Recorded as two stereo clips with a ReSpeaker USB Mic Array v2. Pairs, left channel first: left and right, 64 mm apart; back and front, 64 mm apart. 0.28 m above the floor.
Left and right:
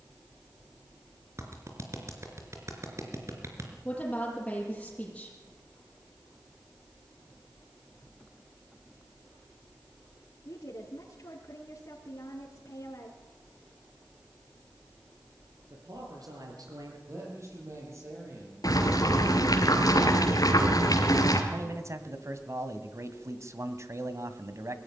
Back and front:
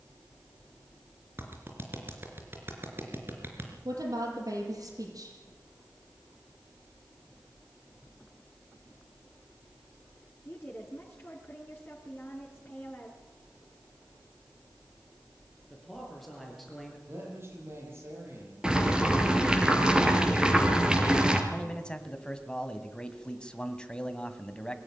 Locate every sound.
1.4 s a clap: 50° right, 4 m
3.9 s a woman speaking: 15° left, 7 m
10.4 s a woman speaking: 115° left, 4 m
15.7 s a man speaking: 90° right, 6 m
17.1 s a woman speaking: 50° right, 9.5 m
18.6 s boiling: 80° left, 3 m
21.5 s a man speaking: 105° right, 2 m